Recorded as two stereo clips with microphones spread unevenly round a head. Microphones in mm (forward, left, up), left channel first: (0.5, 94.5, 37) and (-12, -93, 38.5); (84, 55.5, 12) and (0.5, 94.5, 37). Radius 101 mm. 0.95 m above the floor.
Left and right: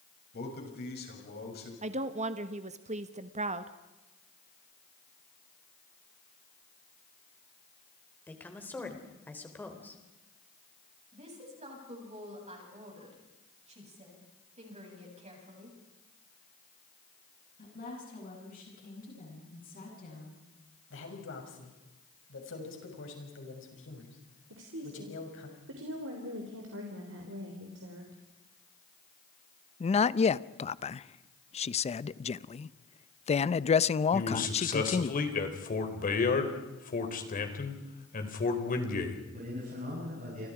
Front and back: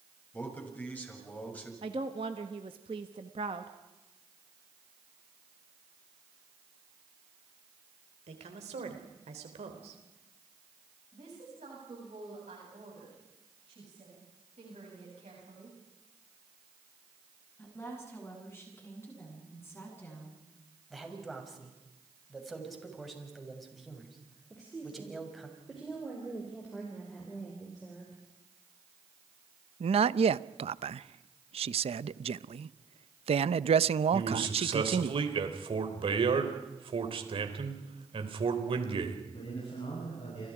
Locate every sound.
0.3 s a man speaking: 45° left, 7.5 m
1.8 s a woman speaking: 145° right, 1.1 m
8.3 s a woman speaking: 165° left, 3.5 m
11.1 s a woman speaking: 150° right, 8 m
17.6 s a woman speaking: 40° left, 9 m
20.9 s a man speaking: 65° left, 7 m
24.5 s a woman speaking: 110° right, 3.5 m
29.8 s a man speaking: 140° left, 0.7 m
34.1 s a man speaking: 135° left, 4 m
39.3 s a man speaking: 45° right, 9 m